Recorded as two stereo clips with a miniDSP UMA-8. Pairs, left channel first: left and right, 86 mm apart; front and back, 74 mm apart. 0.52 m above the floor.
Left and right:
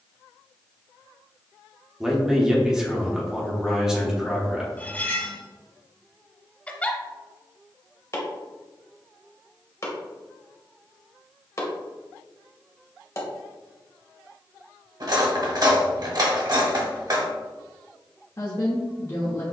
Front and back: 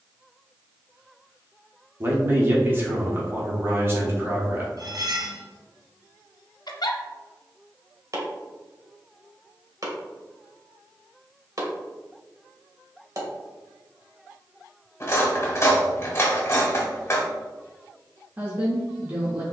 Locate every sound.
2.0 s a man speaking: 165° right, 1.0 m
4.8 s cutlery clinking: 160° left, 0.6 m
6.7 s a giggle: 20° left, 0.6 m
8.1 s chopping: 145° left, 1.3 m
15.0 s cutlery clinking: 55° right, 1.1 m
18.4 s a woman speaking: 125° left, 1.0 m